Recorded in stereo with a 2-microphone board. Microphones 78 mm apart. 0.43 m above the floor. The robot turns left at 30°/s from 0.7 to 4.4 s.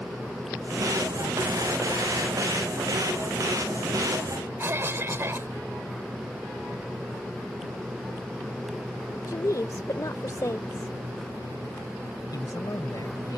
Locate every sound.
4.6 s a cough: 35° right (ahead or behind)
9.3 s a woman speaking: 50° left (ahead or behind)
12.3 s a man speaking: 55° left (ahead or behind)